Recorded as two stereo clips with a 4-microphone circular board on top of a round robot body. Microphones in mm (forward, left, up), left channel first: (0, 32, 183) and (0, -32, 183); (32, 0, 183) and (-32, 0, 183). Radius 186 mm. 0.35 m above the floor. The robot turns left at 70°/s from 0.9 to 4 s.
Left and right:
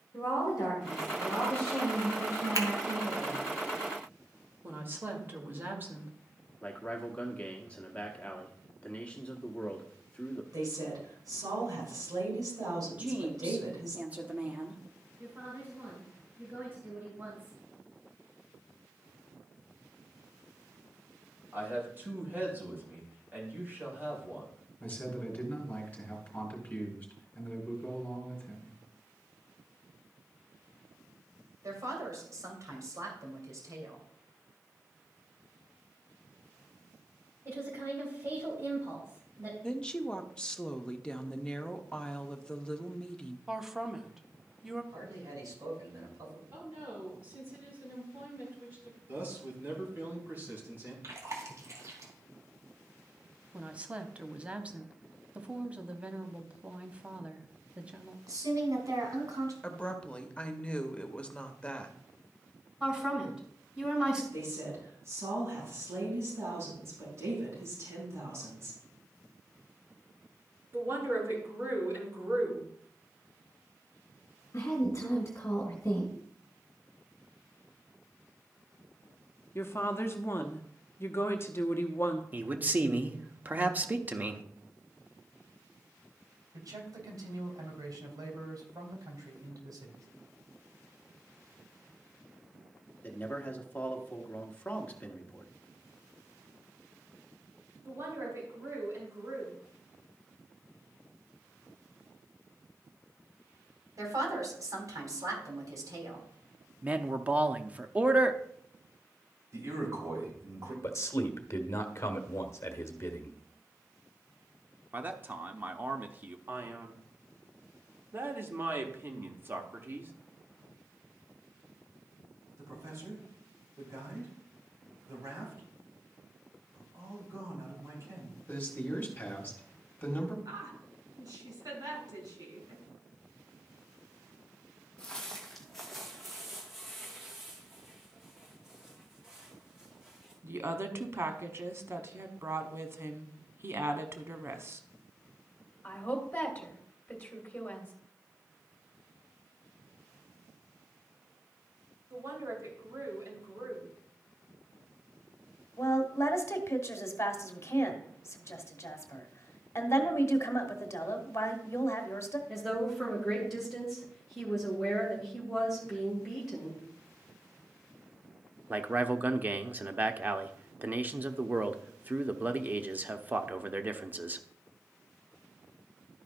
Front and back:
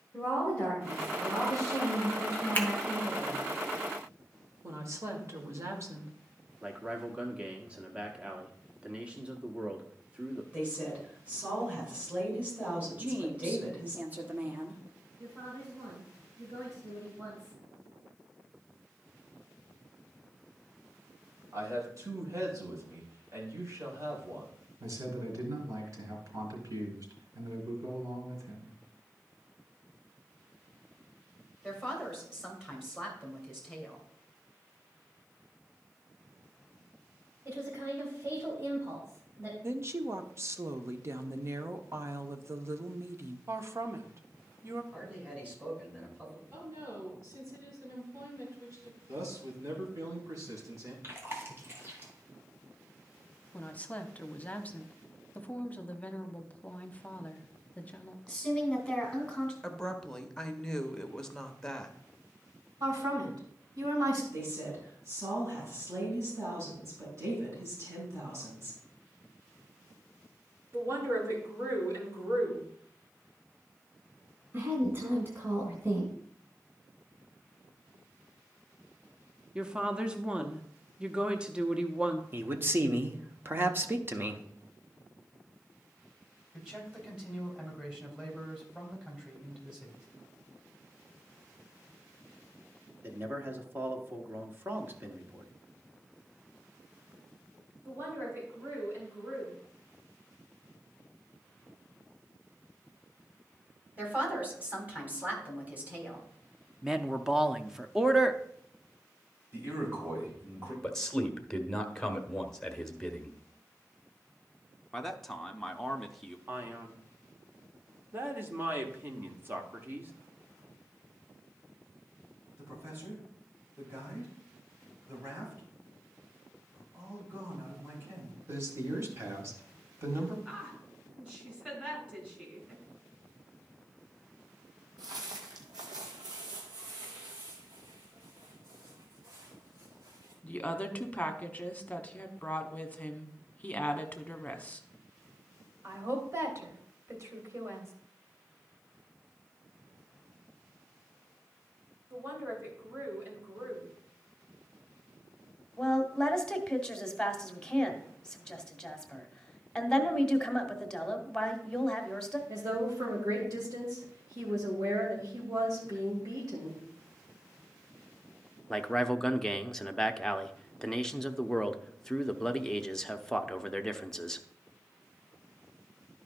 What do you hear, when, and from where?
0.1 s a woman speaking: 65° left, 3 m; by 3.5 s 115° right, 3 m
2.5 s a finger snap: 60° right, 1.6 m; by 2.7 s 65° right, 1.6 m
4.6 s a woman speaking: 145° right, 2 m
6.6 s a man speaking: 135° left, 1.6 m
10.5 s a woman speaking: 110° right, 5.5 m
13.0 s a woman speaking: 140° right, 1.6 m
15.2 s a woman speaking: 145° right, 4 m
21.5 s a man speaking: 150° right, 4 m
24.8 s a man speaking: 155° left, 3.5 m
31.6 s a woman speaking: 95° right, 2.5 m
37.5 s a woman speaking: 135° right, 3.5 m
39.6 s a woman speaking: 160° left, 1.1 m
43.5 s a woman speaking: 170° right, 1.2 m
44.9 s a man speaking: 110° right, 5.5 m
46.5 s a woman speaking: 140° right, 4 m
49.1 s a man speaking: 150° right, 4 m
51.0 s chewing: 125° right, 2 m
53.5 s a woman speaking: 40° right, 1.2 m
58.3 s a woman speaking: 85° right, 2.5 m
59.6 s a woman speaking: 65° left, 1.4 m
62.8 s a woman speaking: 170° right, 4 m
64.3 s a woman speaking: 135° right, 5 m
70.7 s a woman speaking: 140° right, 5 m
74.5 s a woman speaking: 135° left, 1.9 m
79.5 s a woman speaking: 115° left, 1.1 m
82.3 s a man speaking: 140° right, 1.2 m
86.5 s a man speaking: 100° right, 3.5 m
93.0 s a man speaking: 145° left, 1.6 m
97.8 s a woman speaking: 130° right, 3.5 m
104.0 s a woman speaking: 115° right, 4 m
106.8 s a man speaking: 110° right, 0.9 m
109.5 s a man speaking: 125° right, 4 m
110.8 s a man speaking: 80° left, 1.3 m
114.9 s a man speaking: 80° right, 0.9 m
116.5 s a man speaking: 130° right, 1.5 m
122.6 s a man speaking: 125° right, 4 m
128.5 s a man speaking: 150° left, 2.5 m
130.4 s a woman speaking: 105° right, 5 m
135.0 s footsteps: 165° left, 0.8 m; by 140.3 s 170° right, 4 m
140.4 s a woman speaking: 60° right, 1.3 m
145.8 s a woman speaking: 150° left, 2.5 m
152.1 s a woman speaking: 125° right, 3 m
155.8 s a woman speaking: 75° left, 1.5 m
162.5 s a woman speaking: straight behind, 3 m
168.7 s a man speaking: 70° right, 0.9 m